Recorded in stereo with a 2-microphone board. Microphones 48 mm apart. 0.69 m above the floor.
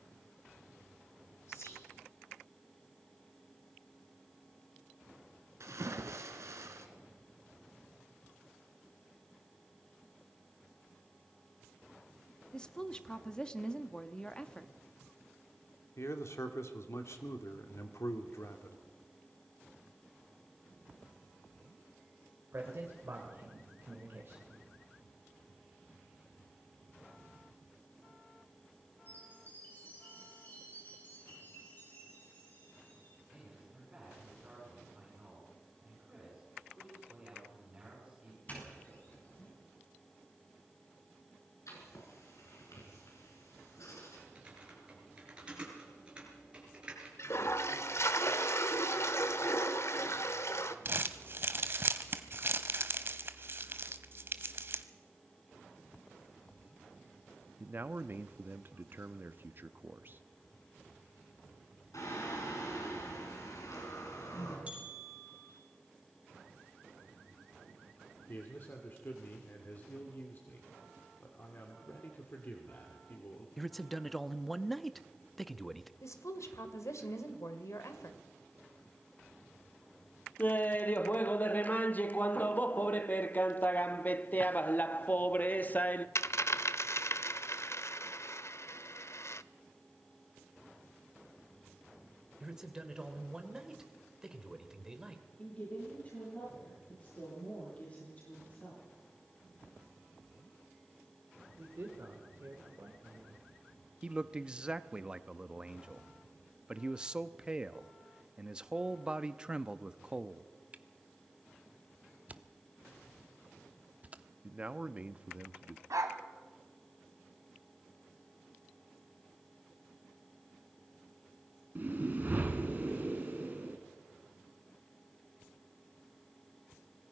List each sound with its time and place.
1.5 s whispering: 60° left (ahead or behind), 5 m
5.6 s a splash: 60° right (ahead or behind), 2.0 m
12.5 s a woman speaking: 15° left (ahead or behind), 1.0 m
16.0 s a man speaking: 60° left (ahead or behind), 1.9 m
22.5 s a man speaking: 50° right (ahead or behind), 3 m
29.1 s a chime: 40° left (ahead or behind), 9.5 m
33.3 s a man speaking: 25° right (ahead or behind), 8.5 m
38.5 s a doorbell: 35° left (ahead or behind), 7.5 m
41.7 s writing: 70° left (ahead or behind), 6 m
44.4 s typing on a keyboard: 20° right (ahead or behind), 5.5 m
47.2 s a toilet flushing: 60° left (ahead or behind), 1.2 m
50.9 s crumpling: 45° right (ahead or behind), 1.1 m
57.6 s a man speaking: 40° right (ahead or behind), 0.6 m
61.9 s singing: 80° left, 6 m
64.7 s a bell: 20° right (ahead or behind), 6.5 m
68.3 s a man speaking: 40° left (ahead or behind), 2 m
73.6 s a man speaking: centre (ahead or behind), 0.7 m
76.0 s a woman speaking: 70° left (ahead or behind), 2 m
80.4 s laughter: 35° left (ahead or behind), 0.6 m
86.2 s a dropped coin: 60° left (ahead or behind), 0.5 m
92.4 s a man speaking: 15° right (ahead or behind), 2.5 m
95.4 s a woman speaking: 35° left (ahead or behind), 10 m
101.6 s a man speaking: 50° right (ahead or behind), 2.5 m
104.0 s a man speaking: 20° right (ahead or behind), 0.8 m
110.7 s a camera shutter: 30° right (ahead or behind), 0.8 m
114.4 s a man speaking: 25° right (ahead or behind), 0.8 m
115.9 s a dog barking: 85° right, 1.8 m
121.8 s a whoosh: 35° right (ahead or behind), 1.8 m